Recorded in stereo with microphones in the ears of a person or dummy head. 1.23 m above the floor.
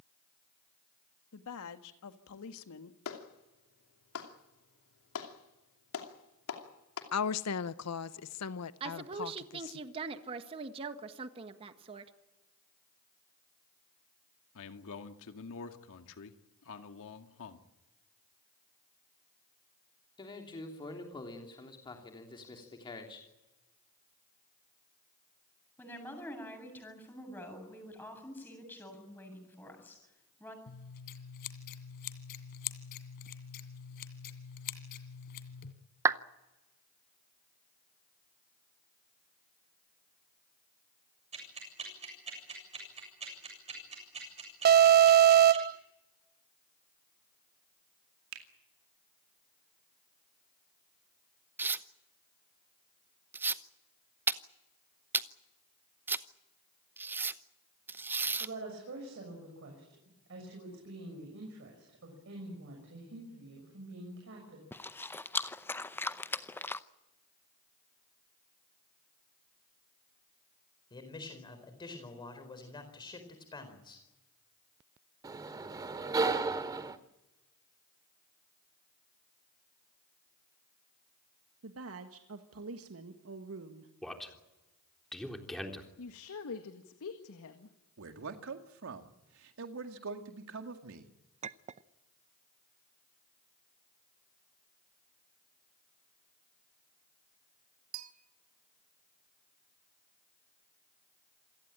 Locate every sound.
1.3 s a woman speaking: 75° left (ahead or behind), 1.7 m
3.0 s a clap: 65° left (ahead or behind), 2.5 m
7.1 s a woman speaking: 75° left (ahead or behind), 1.0 m
8.8 s a woman speaking: 35° right (ahead or behind), 1.7 m
14.6 s a man speaking: 70° left (ahead or behind), 2 m
20.2 s a man speaking: 20° left (ahead or behind), 3 m
25.8 s a woman speaking: 10° left (ahead or behind), 8 m
30.7 s scissors: 50° left (ahead or behind), 2 m
36.0 s a clap: 25° right (ahead or behind), 0.7 m
41.3 s ticking: 35° right (ahead or behind), 7.5 m
44.6 s an alarm: 50° right (ahead or behind), 0.6 m
48.3 s a finger snap: 75° right (ahead or behind), 2.5 m
51.6 s tearing paper: 15° right (ahead or behind), 0.8 m
58.4 s a woman speaking: 65° right (ahead or behind), 6.5 m
64.7 s chewing: 10° left (ahead or behind), 0.7 m
70.9 s a man speaking: 20° left (ahead or behind), 4 m
75.2 s a sliding door: 20° right (ahead or behind), 1.2 m
81.6 s a woman speaking: 80° right, 1.7 m
84.0 s a man speaking: centre (ahead or behind), 3.5 m
86.0 s a woman speaking: 70° left (ahead or behind), 1.7 m
88.0 s a man speaking: 70° right (ahead or behind), 2.0 m
91.4 s a clink: 35° right (ahead or behind), 0.6 m
97.9 s a bell: 70° right (ahead or behind), 2.0 m